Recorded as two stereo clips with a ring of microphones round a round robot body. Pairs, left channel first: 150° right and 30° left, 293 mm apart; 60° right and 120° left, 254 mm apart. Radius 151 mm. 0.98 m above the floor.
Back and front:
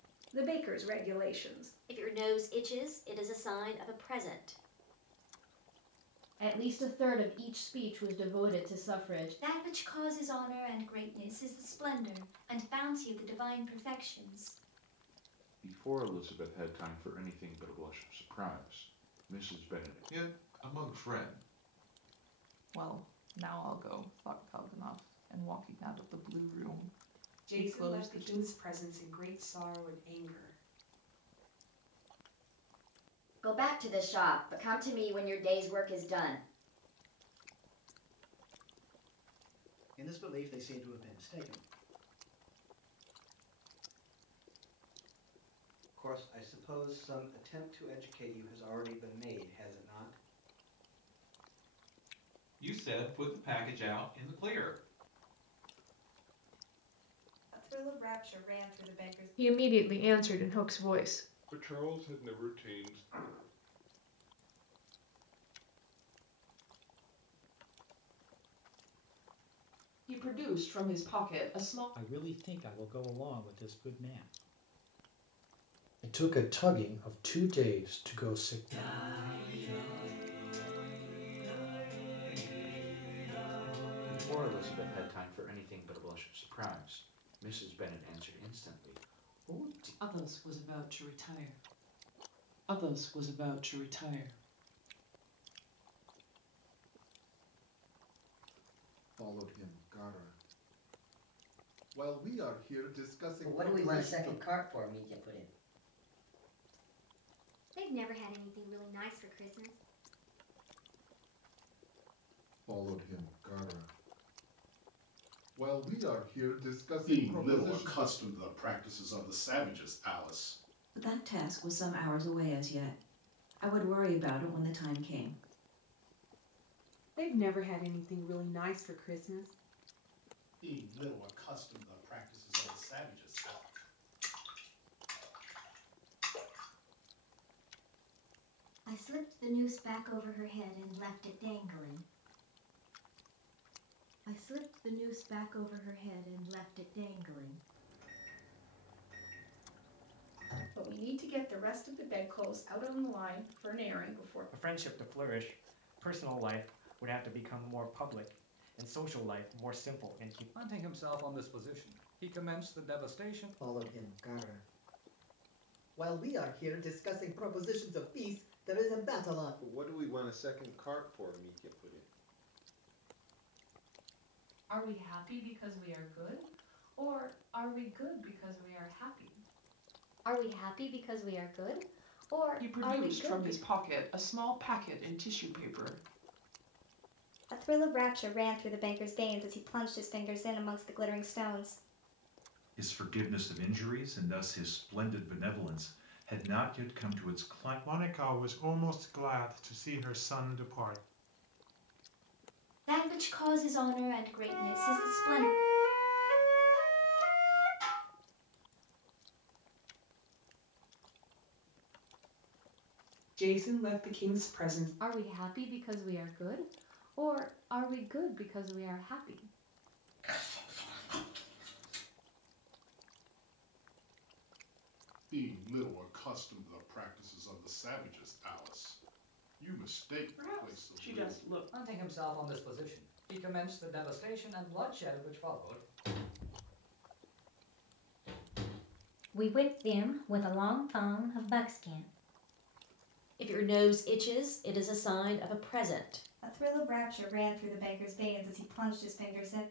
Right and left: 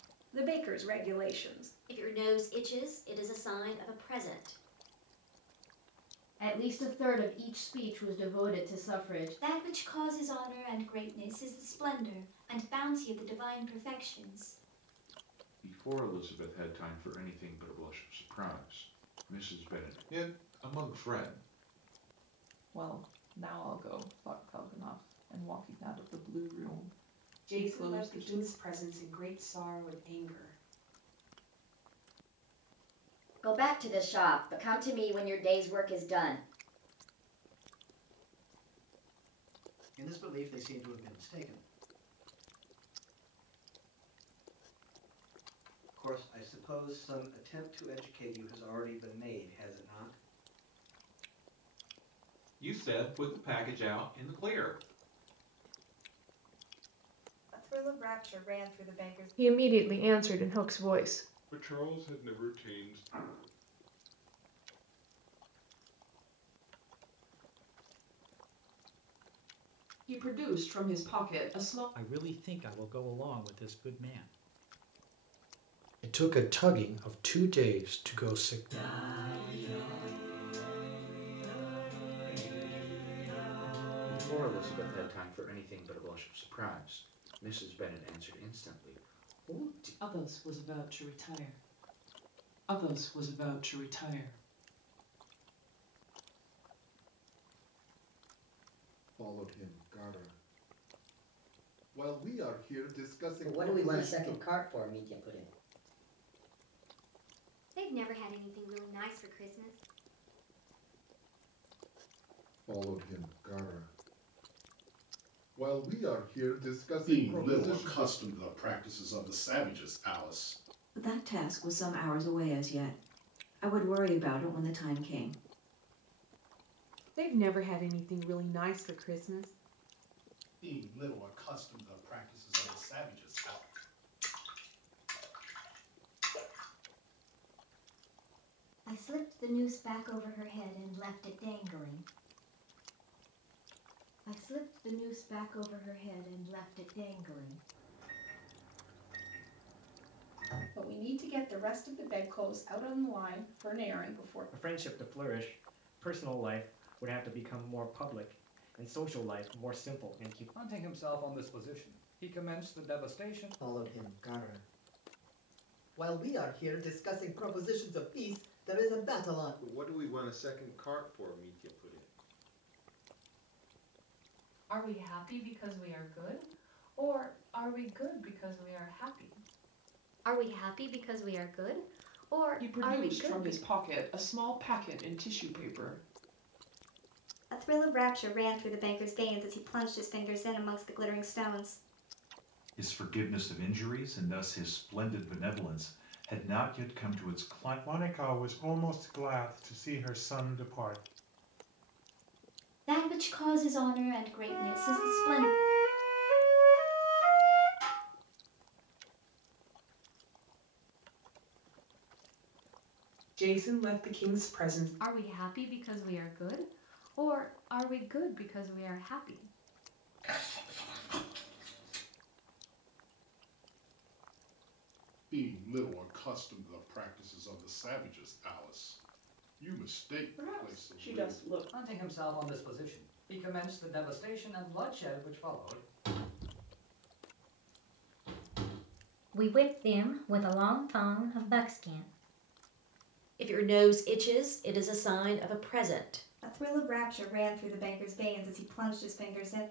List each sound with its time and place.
0.3 s a woman speaking: 90° left, 1.1 m
1.9 s a woman speaking: 55° right, 1.1 m
6.4 s a woman speaking: 15° right, 0.7 m
9.4 s a woman speaking: 50° left, 2.5 m
15.6 s a man speaking: 50° right, 0.7 m
20.1 s a man speaking: 45° left, 1.6 m
22.7 s a woman speaking: 50° left, 0.6 m
27.5 s a woman speaking: 55° left, 2 m
33.4 s a woman speaking: 5° right, 2.5 m
40.0 s a man speaking: 120° left, 1.5 m
46.0 s a man speaking: 25° right, 1.5 m
52.6 s a man speaking: 25° left, 1.9 m
57.5 s a woman speaking: 40° left, 3 m
59.4 s a woman speaking: 165° right, 0.6 m
61.5 s a man speaking: 55° right, 1.2 m
63.1 s an explosion: 50° left, 1.9 m
70.1 s a woman speaking: 120° left, 1.6 m
72.0 s a man speaking: 135° left, 0.7 m
76.0 s a man speaking: 130° left, 0.6 m
78.7 s singing: 10° left, 3 m
84.1 s a man speaking: 15° left, 2.0 m
90.0 s a woman speaking: 5° left, 1.2 m
92.7 s a woman speaking: 40° right, 0.9 m
99.2 s a man speaking: straight ahead, 1.3 m
103.4 s a man speaking: 10° left, 2 m
107.8 s a woman speaking: 85° left, 1.2 m
112.7 s a man speaking: straight ahead, 1.6 m
117.1 s a man speaking: 65° left, 2 m
121.0 s a woman speaking: 15° right, 2 m
127.2 s a woman speaking: 155° left, 0.6 m
130.6 s a man speaking: 40° left, 3 m
132.5 s a splash: 65° right, 0.6 m
138.9 s a woman speaking: 15° left, 1.5 m
144.3 s a woman speaking: 10° right, 0.5 m
147.7 s a microwave: 20° left, 2.5 m
150.8 s a woman speaking: 45° left, 2.5 m
154.5 s a man speaking: 30° left, 0.8 m
160.6 s a man speaking: 10° right, 0.6 m
163.6 s a man speaking: 70° right, 1.0 m
169.6 s a man speaking: 50° right, 0.8 m
174.7 s a woman speaking: 10° left, 3 m
180.2 s a woman speaking: 135° left, 0.7 m
182.6 s a woman speaking: 55° left, 0.9 m
187.5 s a woman speaking: 75° right, 0.8 m
192.8 s a man speaking: 5° left, 1.0 m
197.8 s a man speaking: 20° left, 0.7 m
202.9 s a woman speaking: 35° left, 1.8 m
204.5 s a flute: 55° left, 1.0 m
207.8 s dishes clattering: 60° left, 2.0 m
213.4 s a woman speaking: 85° left, 1.5 m
215.0 s a woman speaking: 45° right, 0.5 m
220.2 s chewing: 15° right, 1.9 m
225.3 s a man speaking: 60° left, 1.3 m
230.4 s a woman speaking: 25° left, 2.0 m
231.7 s a man speaking: 20° right, 1.6 m
236.1 s a cupboard door: 90° left, 1.5 m
239.3 s a woman speaking: 140° left, 0.8 m
243.4 s a woman speaking: 150° left, 0.7 m
246.4 s a woman speaking: 25° left, 1.5 m